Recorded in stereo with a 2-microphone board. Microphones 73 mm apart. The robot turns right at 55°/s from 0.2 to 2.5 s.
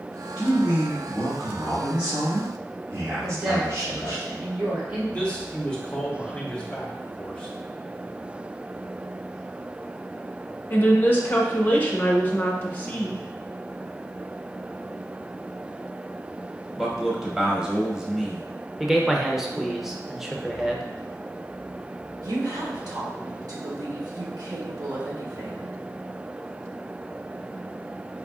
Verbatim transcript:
Do you mean Welcome Robin song? He has demonstration. And you're in this. He was called behind his back, of course. And in this calculation, I was not deceived. Buck looked about as old as me. He gave my hand a squeeze and shook her head. You have taught me to believe you're capable of anything.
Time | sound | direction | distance
0.4 | a man speaking | 110° left | 2 m
3.2 | a woman speaking | 20° right (ahead or behind) | 2 m
5.1 | a man speaking | 15° left (ahead or behind) | 1.0 m
10.7 | a woman speaking | 25° left (ahead or behind) | 0.9 m
16.8 | a man speaking | 5° right (ahead or behind) | 0.7 m
18.8 | a man speaking | 5° right (ahead or behind) | 0.7 m
22.2 | a woman speaking | 65° right (ahead or behind) | 1.5 m